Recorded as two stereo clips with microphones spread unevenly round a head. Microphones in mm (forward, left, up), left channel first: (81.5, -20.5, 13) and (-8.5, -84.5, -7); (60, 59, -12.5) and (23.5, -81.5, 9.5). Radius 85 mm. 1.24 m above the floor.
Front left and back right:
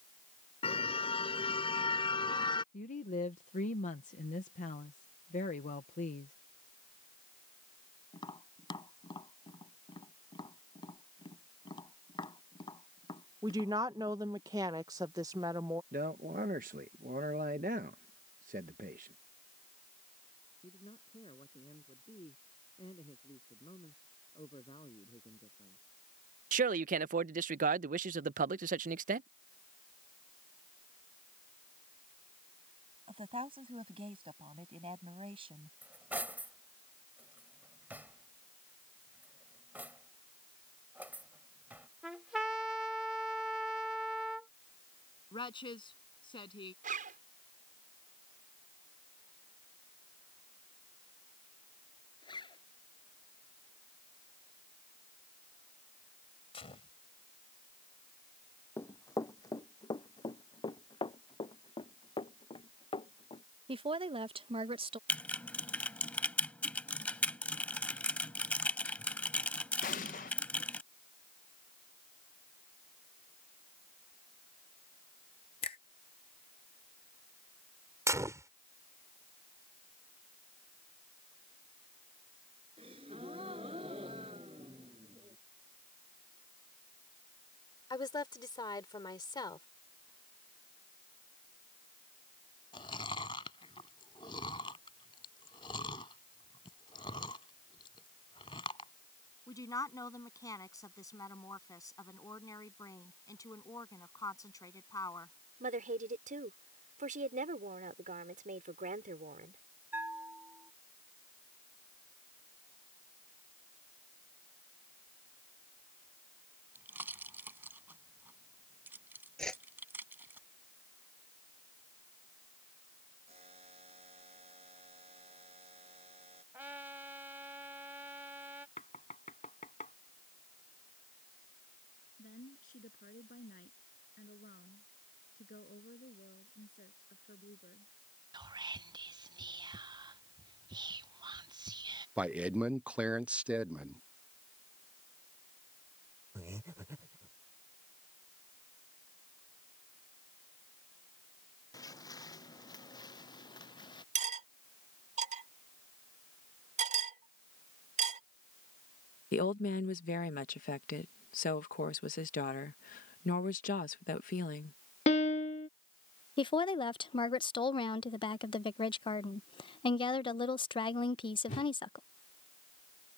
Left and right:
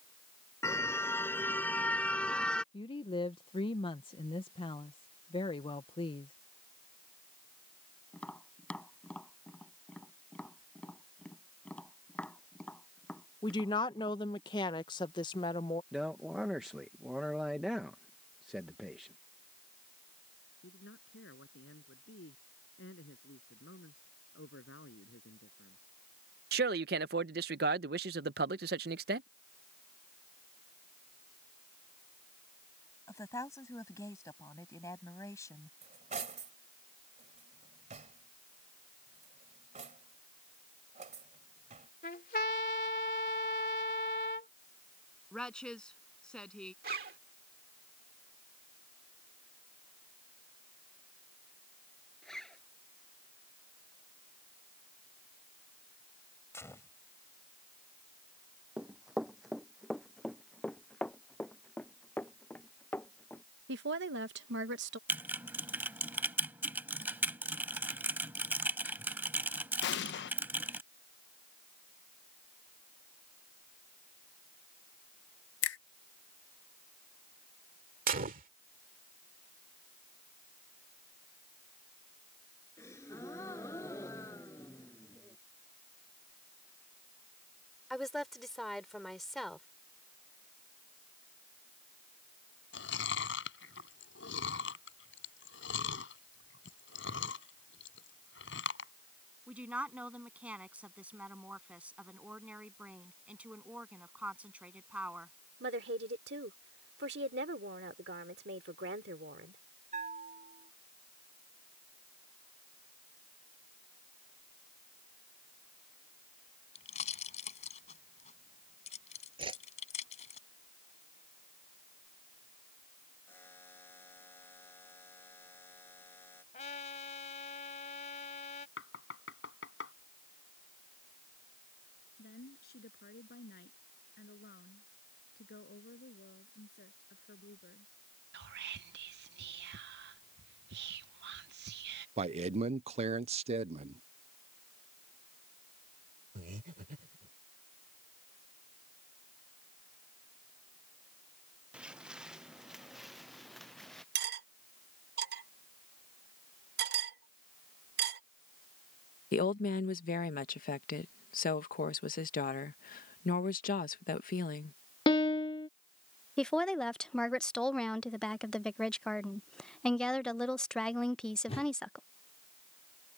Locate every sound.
0.6 s a car horn: straight ahead; by 2.6 s 10° right
2.7 s a woman speaking: 25° left
8.1 s tapping: 10° right
13.4 s a woman speaking: 145° left
15.9 s a man speaking: 170° left
20.6 s a man speaking: 100° left
26.5 s a man speaking: 140° right
33.1 s a woman speaking: 150° left
35.8 s cutlery clinking: 65° right
42.0 s a trumpet: 125° left
45.3 s a woman speaking: 10° right
46.8 s a zipper: 150° right
52.2 s a zipper: 10° right
56.5 s a gunshot: straight ahead
58.8 s running footsteps: 25° right; by 63.4 s 5° right
63.7 s a woman speaking: 105° right
65.1 s typing on a keyboard: 35° right
69.8 s an explosion: 70° left
75.6 s a finger snap: 90° left
78.1 s a gunshot: 75° right
82.8 s a gasp: 150° left
87.9 s a woman speaking: 15° right
92.7 s chewing: 100° left
99.5 s a woman speaking: 25° right
105.6 s a woman speaking: 140° right
109.9 s a bell: 70° right
116.8 s a pop: 135° left
119.4 s a whoosh: 50° right
123.3 s a buzzer: 155° left
126.5 s a trumpet: 135° left
128.8 s knocking: 90° left
132.2 s a woman speaking: 55° left
138.3 s whispering: 100° right
142.2 s a man speaking: 95° right
146.3 s breathing: 75° right
151.7 s footsteps: 20° right; by 154.1 s 10° right
154.2 s cutlery clinking: 120° right
159.3 s a woman speaking: 45° left
165.1 s a piano: 15° left
166.4 s a woman speaking: 10° right
171.5 s a whoosh: 25° left